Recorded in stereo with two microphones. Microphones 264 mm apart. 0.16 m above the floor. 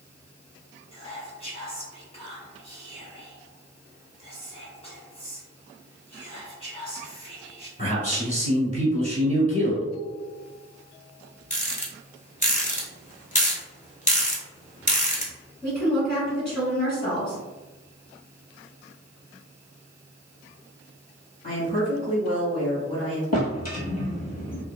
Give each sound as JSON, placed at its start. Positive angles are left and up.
{"t": 0.9, "sound": "whispering", "side_deg": 20, "distance_m": 1.5}
{"t": 7.8, "sound": "a man speaking", "side_deg": 30, "distance_m": 1.6}
{"t": 11.5, "sound": "a rattle", "side_deg": 30, "distance_m": 0.7}
{"t": 15.6, "sound": "a woman speaking", "side_deg": 0, "distance_m": 1.9}
{"t": 21.4, "sound": "a woman speaking", "side_deg": 30, "distance_m": 1.8}
{"t": 23.3, "sound": "a drawer", "side_deg": 70, "distance_m": 1.1}